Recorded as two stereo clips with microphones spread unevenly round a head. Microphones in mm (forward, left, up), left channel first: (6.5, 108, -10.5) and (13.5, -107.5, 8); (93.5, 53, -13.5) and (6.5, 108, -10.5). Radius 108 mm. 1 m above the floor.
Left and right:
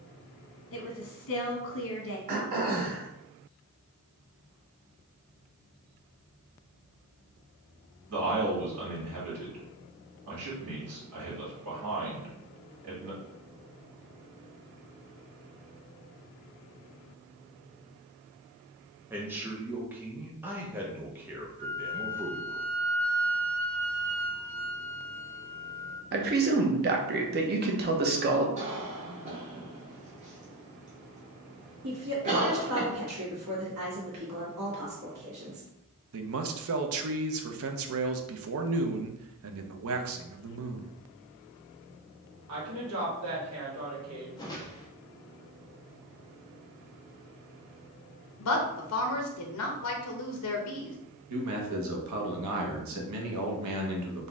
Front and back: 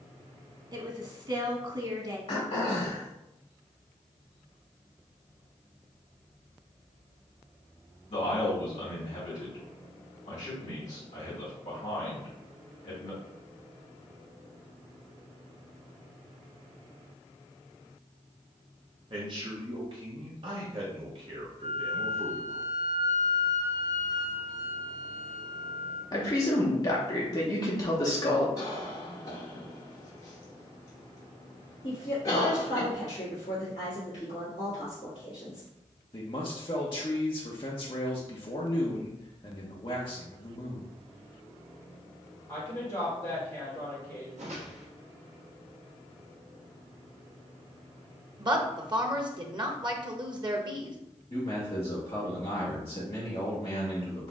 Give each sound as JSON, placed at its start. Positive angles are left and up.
{"t": 0.7, "sound": "a woman speaking", "azimuth_deg": 105, "distance_m": 1.4}
{"t": 2.3, "sound": "throat clearing", "azimuth_deg": -45, "distance_m": 1.3}
{"t": 8.1, "sound": "a man speaking", "azimuth_deg": -65, "distance_m": 2.0}
{"t": 19.1, "sound": "a man speaking", "azimuth_deg": -170, "distance_m": 0.7}
{"t": 21.6, "sound": "a flute", "azimuth_deg": -90, "distance_m": 1.4}
{"t": 26.1, "sound": "a man speaking", "azimuth_deg": -65, "distance_m": 0.8}
{"t": 28.6, "sound": "a cough", "azimuth_deg": -40, "distance_m": 1.0}
{"t": 31.8, "sound": "a woman speaking", "azimuth_deg": -75, "distance_m": 2.0}
{"t": 36.1, "sound": "a man speaking", "azimuth_deg": -80, "distance_m": 0.6}
{"t": 42.5, "sound": "a woman speaking", "azimuth_deg": -105, "distance_m": 1.7}
{"t": 44.4, "sound": "a whoosh", "azimuth_deg": 165, "distance_m": 0.9}
{"t": 48.4, "sound": "a woman speaking", "azimuth_deg": 100, "distance_m": 0.7}
{"t": 51.3, "sound": "a man speaking", "azimuth_deg": -100, "distance_m": 1.1}